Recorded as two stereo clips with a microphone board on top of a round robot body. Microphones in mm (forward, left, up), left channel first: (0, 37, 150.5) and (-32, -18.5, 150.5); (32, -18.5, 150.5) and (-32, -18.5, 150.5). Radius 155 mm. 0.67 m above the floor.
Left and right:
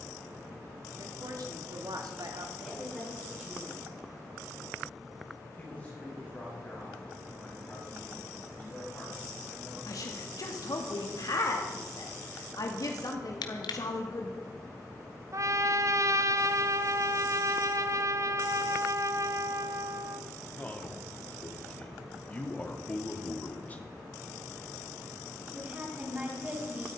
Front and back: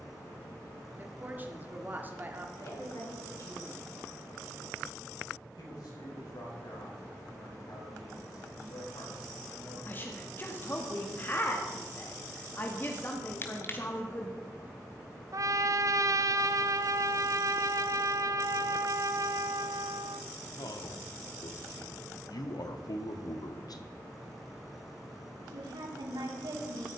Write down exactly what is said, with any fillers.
The fortunes were watched by almost everybody who knew. People just people drop their eyes. I should have just hoped we had, he said. I'd give something for a jolly good book. You are full of words. You have been my great need.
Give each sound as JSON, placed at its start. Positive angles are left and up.
{"t": 1.0, "sound": "a woman speaking", "azimuth_deg": -120, "distance_m": 2.5}
{"t": 2.6, "sound": "a woman speaking", "azimuth_deg": -40, "distance_m": 8.5}
{"t": 5.5, "sound": "a man speaking", "azimuth_deg": -5, "distance_m": 7.0}
{"t": 9.9, "sound": "a woman speaking", "azimuth_deg": 55, "distance_m": 1.9}
{"t": 13.4, "sound": "crushing", "azimuth_deg": 60, "distance_m": 1.3}
{"t": 15.3, "sound": "a trumpet", "azimuth_deg": -150, "distance_m": 1.1}
{"t": 20.6, "sound": "a man speaking", "azimuth_deg": -5, "distance_m": 1.7}
{"t": 25.4, "sound": "a woman speaking", "azimuth_deg": 175, "distance_m": 5.0}